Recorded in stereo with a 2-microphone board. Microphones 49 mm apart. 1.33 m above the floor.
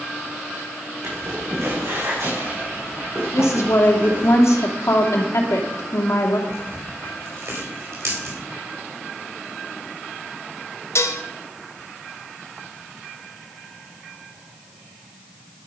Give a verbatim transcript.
This is what I would once have called an epic through my life.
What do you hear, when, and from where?
1.0 s footsteps: 80° right, 6 m; by 4.3 s 70° right (ahead or behind), 8 m
3.3 s a woman speaking: 75° left (ahead or behind), 2.5 m
6.5 s tearing paper: 70° right (ahead or behind), 4.5 m
10.9 s dishes clattering: 65° left (ahead or behind), 0.9 m